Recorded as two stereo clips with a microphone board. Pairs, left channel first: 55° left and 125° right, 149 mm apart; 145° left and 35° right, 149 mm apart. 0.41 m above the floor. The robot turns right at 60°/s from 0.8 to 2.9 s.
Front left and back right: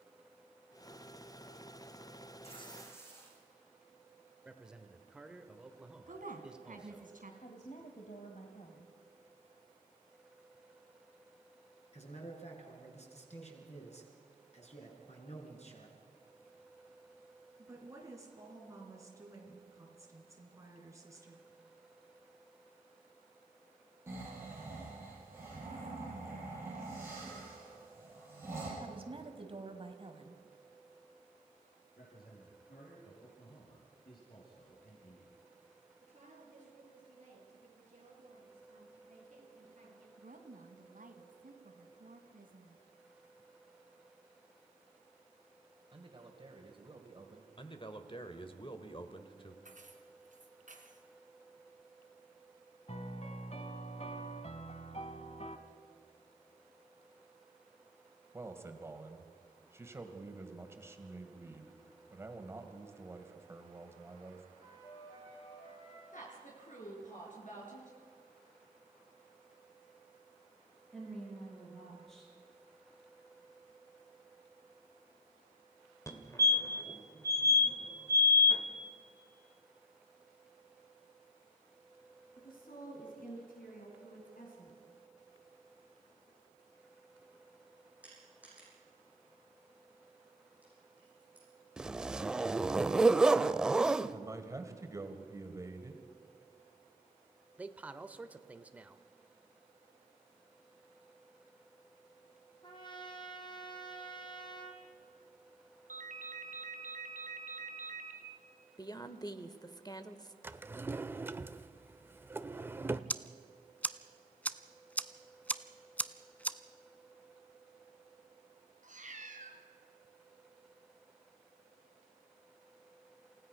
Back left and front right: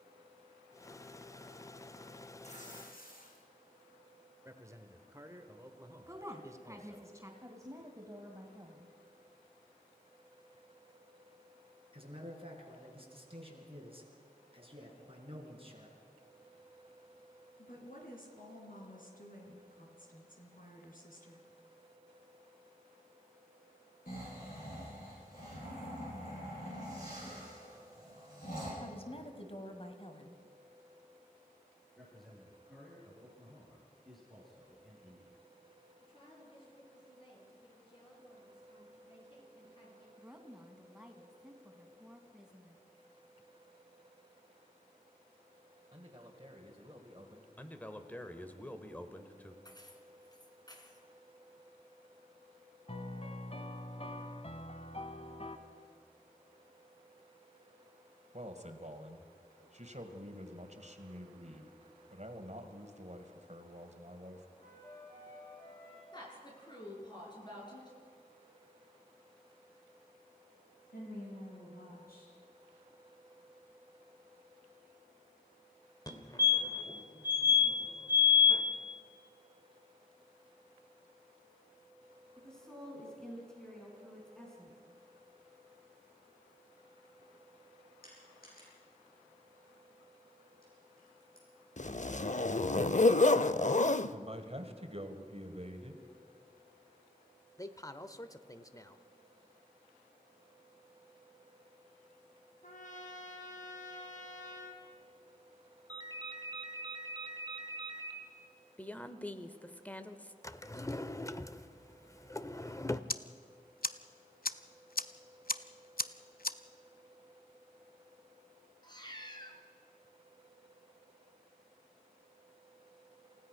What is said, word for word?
Representative Carter of Oklahoma Go back. is also. Missus Chapman is met at the door by phone. As a matter of fact, however, this station is, as yet, by no means sharp. But what is Omaha was doing, Constance inquired her sister. I was met at the door by Ellen. Representative Carter of Oklahoma is also an E. Trial officially was delayed to give the jail authorities time to vacate confinement. Rosamond delighted sent for her poor prisoner. Undeveloped areas will be opened. Undeveloped areas will be opened to. Well, said Balin, she shall breathe as much as she may breathe, but I will not lose the life of her while I live. That's the cruel part about it. And we know much. The soul is immaterial through its essence. I might have to go, he evaded. They pot all sorts of things now. Beyond these, the scandals...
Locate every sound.
2.4 s tearing paper: 100° left, 3.5 m; by 3.5 s 130° left, 3.5 m
4.5 s a man speaking: 50° right, 1.4 m
6.1 s a woman speaking: 105° right, 3.5 m
7.4 s a woman speaking: 30° left, 1.8 m
11.9 s a man speaking: 15° left, 4.5 m
17.6 s a woman speaking: 165° left, 4 m
24.1 s snoring: 165° left, 9.5 m
28.8 s a woman speaking: 170° right, 2 m
32.0 s a man speaking: 55° left, 7.5 m
36.0 s a woman speaking: 160° right, 7.5 m
40.2 s a woman speaking: 120° right, 3 m
45.9 s a man speaking: 85° right, 2 m
47.6 s a man speaking: 70° left, 1.5 m
49.6 s keys jangling: 150° right, 2.5 m
52.9 s a piano: 100° left, 1.3 m
58.3 s a man speaking: 55° right, 2.0 m
64.6 s a flute: 100° left, 9 m
66.1 s a woman speaking: 85° left, 5.5 m
70.9 s a woman speaking: 140° left, 8.5 m
76.1 s a fire alarm: 105° left, 1.9 m
82.4 s a woman speaking: 60° left, 4.5 m
88.0 s crushing: 155° left, 8.5 m
91.8 s a zipper: 150° left, 0.6 m
94.1 s a man speaking: 60° right, 1.8 m
97.6 s a man speaking: 170° left, 0.9 m
102.6 s a trumpet: 115° left, 2.5 m
105.9 s a ringtone: 100° right, 3 m
108.8 s a woman speaking: 75° left, 1.0 m
110.4 s a drawer: straight behind, 0.6 m
113.1 s ticking: 135° left, 0.7 m
118.8 s a cat meowing: 155° right, 2.5 m